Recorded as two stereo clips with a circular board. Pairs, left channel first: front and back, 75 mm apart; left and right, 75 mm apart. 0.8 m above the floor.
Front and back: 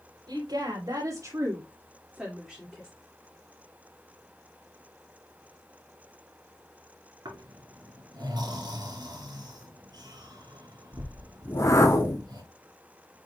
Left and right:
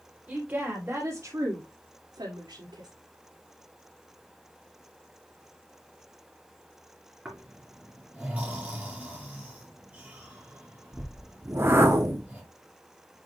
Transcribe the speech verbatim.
Egad, that is true, said Lucian, kissing.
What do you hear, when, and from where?
0.3 s a woman speaking: 165° right, 3 m; by 2.9 s 75° right, 2.5 m
7.2 s snoring: 165° right, 3 m
11.4 s a whoosh: 35° right, 2.0 m